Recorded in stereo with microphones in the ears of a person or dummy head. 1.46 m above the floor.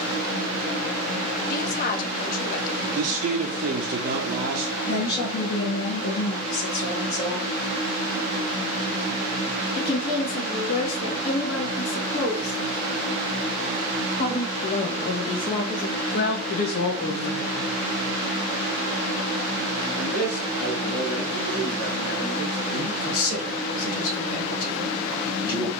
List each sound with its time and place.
1.5 s a woman speaking: 50° left (ahead or behind), 0.6 m
2.8 s a man speaking: 55° right (ahead or behind), 0.6 m
4.9 s a woman speaking: 55° left (ahead or behind), 1.4 m
9.8 s a woman speaking: 35° left (ahead or behind), 3 m
14.2 s a woman speaking: 35° left (ahead or behind), 0.6 m
16.1 s a woman speaking: 60° left (ahead or behind), 0.7 m
20.0 s a man speaking: 65° left (ahead or behind), 1.8 m
22.7 s a man speaking: 80° left, 2 m